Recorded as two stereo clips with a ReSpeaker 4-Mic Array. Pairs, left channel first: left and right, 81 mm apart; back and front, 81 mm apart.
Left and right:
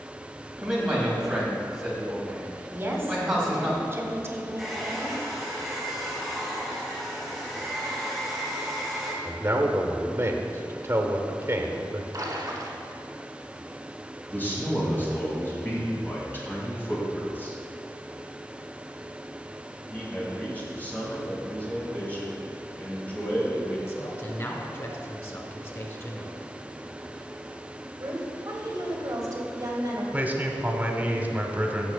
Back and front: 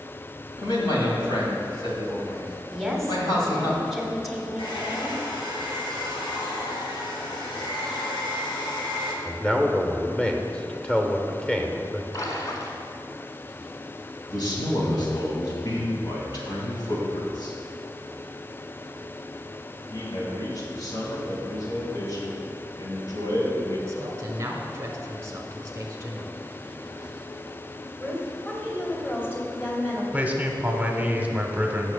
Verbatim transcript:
"Come in, my young friend," said the old man. "Yes?" "My house is not—" gently taking me by the hand. Now we're going to the mains to tell what became of the... The snow on this level was beaten by tiny footprints. He had reached the summit of his elevation and enjoyed a big... The sculptor now addressed himself to the stage general. Ruth, what can you other girls do for young men of... Place me upon my knees, my brethren,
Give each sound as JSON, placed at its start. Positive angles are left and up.
{"t": 0.6, "sound": "a man speaking", "azimuth_deg": -175, "distance_m": 3.0}
{"t": 2.7, "sound": "a woman speaking", "azimuth_deg": -90, "distance_m": 1.4}
{"t": 4.6, "sound": "a hair dryer", "azimuth_deg": 180, "distance_m": 2.0}
{"t": 9.2, "sound": "a man speaking", "azimuth_deg": -110, "distance_m": 1.0}
{"t": 12.1, "sound": "a splash", "azimuth_deg": -135, "distance_m": 1.2}
{"t": 14.3, "sound": "a man speaking", "azimuth_deg": 155, "distance_m": 3.0}
{"t": 19.9, "sound": "a man speaking", "azimuth_deg": 155, "distance_m": 2.5}
{"t": 23.9, "sound": "a man speaking", "azimuth_deg": 45, "distance_m": 1.7}
{"t": 28.0, "sound": "a woman speaking", "azimuth_deg": -125, "distance_m": 2.5}
{"t": 30.1, "sound": "a man speaking", "azimuth_deg": -50, "distance_m": 0.9}